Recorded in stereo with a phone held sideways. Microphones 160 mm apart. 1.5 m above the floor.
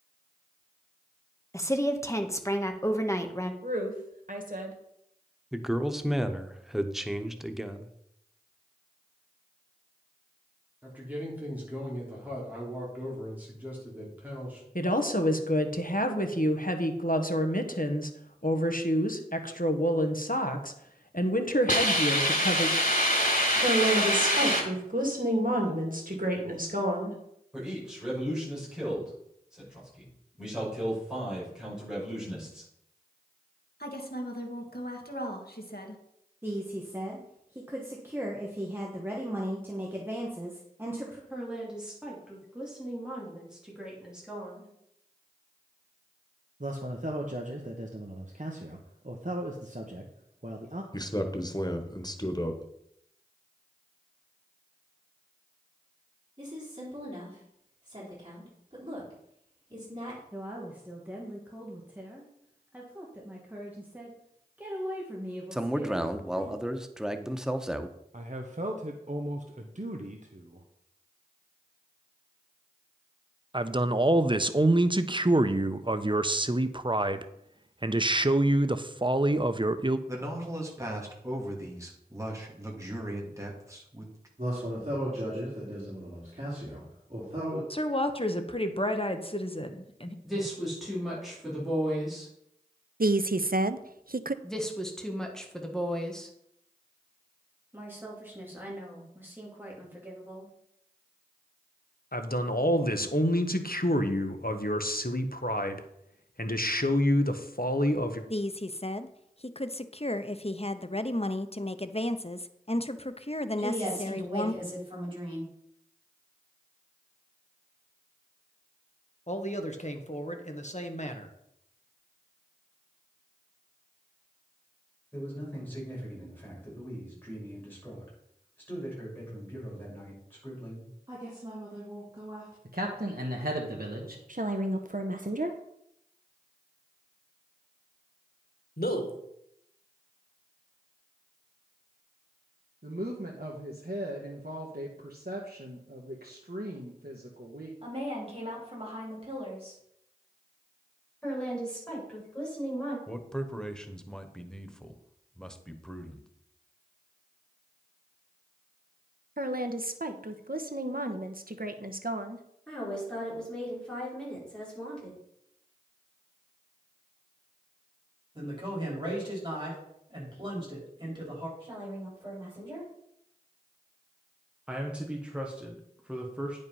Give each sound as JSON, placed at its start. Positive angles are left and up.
{"t": 1.5, "sound": "a woman speaking", "side_deg": 20, "distance_m": 1.0}
{"t": 3.6, "sound": "a woman speaking", "side_deg": -60, "distance_m": 1.7}
{"t": 5.5, "sound": "a man speaking", "side_deg": 0, "distance_m": 0.8}
{"t": 10.8, "sound": "a man speaking", "side_deg": -10, "distance_m": 3.5}
{"t": 14.8, "sound": "a woman speaking", "side_deg": 60, "distance_m": 1.1}
{"t": 21.7, "sound": "a hiss", "side_deg": 55, "distance_m": 1.8}
{"t": 23.6, "sound": "a woman speaking", "side_deg": -60, "distance_m": 2.5}
{"t": 27.5, "sound": "a man speaking", "side_deg": -5, "distance_m": 5.5}
{"t": 33.8, "sound": "a woman speaking", "side_deg": 75, "distance_m": 1.8}
{"t": 36.4, "sound": "a woman speaking", "side_deg": -15, "distance_m": 1.3}
{"t": 41.3, "sound": "a woman speaking", "side_deg": -5, "distance_m": 2.5}
{"t": 46.6, "sound": "a man speaking", "side_deg": -50, "distance_m": 1.0}
{"t": 50.9, "sound": "a man speaking", "side_deg": 25, "distance_m": 1.0}
{"t": 56.4, "sound": "a woman speaking", "side_deg": -30, "distance_m": 3.5}
{"t": 60.3, "sound": "a woman speaking", "side_deg": -10, "distance_m": 1.5}
{"t": 65.5, "sound": "a man speaking", "side_deg": -5, "distance_m": 0.8}
{"t": 68.1, "sound": "a man speaking", "side_deg": -50, "distance_m": 0.8}
{"t": 73.5, "sound": "a man speaking", "side_deg": -30, "distance_m": 0.6}
{"t": 80.1, "sound": "a man speaking", "side_deg": -20, "distance_m": 2.5}
{"t": 84.4, "sound": "a man speaking", "side_deg": -40, "distance_m": 3.0}
{"t": 87.7, "sound": "a woman speaking", "side_deg": 35, "distance_m": 1.0}
{"t": 90.2, "sound": "a woman speaking", "side_deg": 0, "distance_m": 3.5}
{"t": 93.0, "sound": "a woman speaking", "side_deg": -65, "distance_m": 0.5}
{"t": 94.4, "sound": "a woman speaking", "side_deg": 5, "distance_m": 1.4}
{"t": 97.7, "sound": "a woman speaking", "side_deg": -15, "distance_m": 3.0}
{"t": 102.1, "sound": "a man speaking", "side_deg": 65, "distance_m": 0.9}
{"t": 108.3, "sound": "a woman speaking", "side_deg": 40, "distance_m": 0.6}
{"t": 113.6, "sound": "a woman speaking", "side_deg": -30, "distance_m": 4.5}
{"t": 119.3, "sound": "a man speaking", "side_deg": 45, "distance_m": 1.2}
{"t": 125.1, "sound": "a man speaking", "side_deg": 10, "distance_m": 6.0}
{"t": 131.1, "sound": "a woman speaking", "side_deg": -25, "distance_m": 3.5}
{"t": 132.7, "sound": "a man speaking", "side_deg": -70, "distance_m": 1.4}
{"t": 134.3, "sound": "a woman speaking", "side_deg": -55, "distance_m": 0.7}
{"t": 138.8, "sound": "a man speaking", "side_deg": 70, "distance_m": 1.7}
{"t": 142.8, "sound": "a woman speaking", "side_deg": -70, "distance_m": 1.3}
{"t": 147.8, "sound": "a woman speaking", "side_deg": -40, "distance_m": 3.5}
{"t": 151.2, "sound": "a woman speaking", "side_deg": 5, "distance_m": 5.5}
{"t": 153.1, "sound": "a man speaking", "side_deg": 5, "distance_m": 1.0}
{"t": 159.4, "sound": "a woman speaking", "side_deg": -65, "distance_m": 0.8}
{"t": 162.7, "sound": "a woman speaking", "side_deg": 5, "distance_m": 5.5}
{"t": 168.3, "sound": "a man speaking", "side_deg": -30, "distance_m": 4.5}
{"t": 171.6, "sound": "a woman speaking", "side_deg": -20, "distance_m": 6.0}
{"t": 174.7, "sound": "a man speaking", "side_deg": -10, "distance_m": 1.4}